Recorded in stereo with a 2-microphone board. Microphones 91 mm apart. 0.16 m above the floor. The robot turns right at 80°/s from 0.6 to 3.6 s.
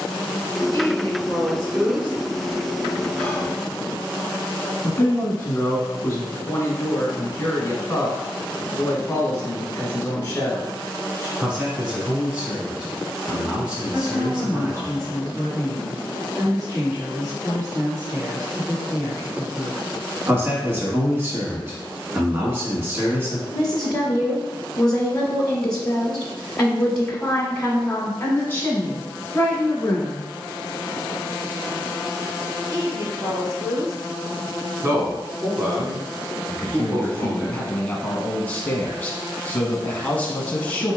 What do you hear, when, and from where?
0.7 s a woman speaking: 100° left, 1.4 m; by 2.2 s 145° right, 1.4 m
3.2 s whispering: 20° left (ahead or behind), 1.0 m
4.8 s a man speaking: 20° left (ahead or behind), 1.3 m
6.3 s a man speaking: 15° left (ahead or behind), 1.1 m
11.4 s a man speaking: 10° right (ahead or behind), 1.5 m
13.9 s a woman speaking: 30° right (ahead or behind), 2 m
20.3 s a man speaking: 25° right (ahead or behind), 1.6 m
23.5 s a woman speaking: 10° left (ahead or behind), 1.4 m
28.2 s a woman speaking: 25° left (ahead or behind), 1.2 m
32.7 s a woman speaking: 40° right (ahead or behind), 1.5 m
34.8 s a man speaking: 25° right (ahead or behind), 1.3 m
36.5 s a man speaking: 15° left (ahead or behind), 1.1 m